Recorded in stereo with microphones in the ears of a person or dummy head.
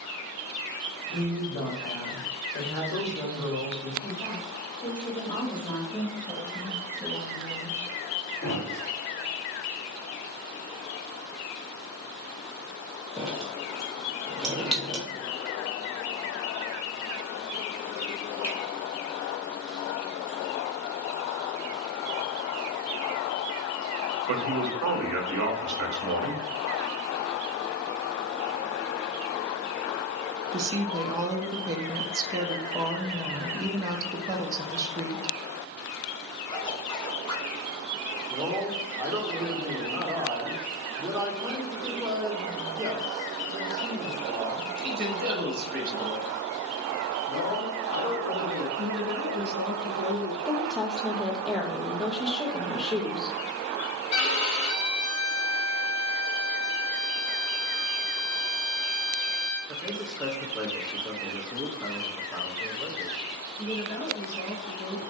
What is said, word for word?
In dans la Tato Jangolo de Sita. Into the mountains But he was probably at the office next morning. This evening, all over the pavement had scattered far and wide, even out to the puddles in the street. No, I don't believe you, not I. Did I find you? Uh, yes, it seems so. She's in general streets, no? No, I don't believe you. You did yourself to go. Don't test her with Erin, though she's shook in her shoes. I think it's best to play this because there's a new kind of a fountain. You did about yourself to go.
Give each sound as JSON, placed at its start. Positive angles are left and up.
{"t": 1.1, "sound": "a woman speaking", "side_deg": 70, "distance_m": 1.9}
{"t": 4.0, "sound": "a woman speaking", "side_deg": 20, "distance_m": 1.8}
{"t": 5.9, "sound": "a woman speaking", "side_deg": 10, "distance_m": 0.8}
{"t": 8.4, "sound": "a thud", "side_deg": 35, "distance_m": 1.8}
{"t": 13.2, "sound": "dripping", "side_deg": 0, "distance_m": 1.0}
{"t": 18.4, "sound": "a finger snap", "side_deg": 25, "distance_m": 1.7}
{"t": 24.3, "sound": "a man speaking", "side_deg": -55, "distance_m": 0.6}
{"t": 30.5, "sound": "a woman speaking", "side_deg": -20, "distance_m": 0.6}
{"t": 36.5, "sound": "a zipper", "side_deg": 30, "distance_m": 0.6}
{"t": 38.3, "sound": "a man speaking", "side_deg": -20, "distance_m": 1.2}
{"t": 44.8, "sound": "a man speaking", "side_deg": -55, "distance_m": 1.1}
{"t": 47.3, "sound": "a man speaking", "side_deg": 70, "distance_m": 1.9}
{"t": 48.8, "sound": "a woman speaking", "side_deg": -55, "distance_m": 0.8}
{"t": 50.5, "sound": "a woman speaking", "side_deg": 5, "distance_m": 0.5}
{"t": 54.1, "sound": "a violin", "side_deg": 30, "distance_m": 1.3}
{"t": 59.7, "sound": "a man speaking", "side_deg": 0, "distance_m": 0.8}
{"t": 63.6, "sound": "a woman speaking", "side_deg": 30, "distance_m": 1.1}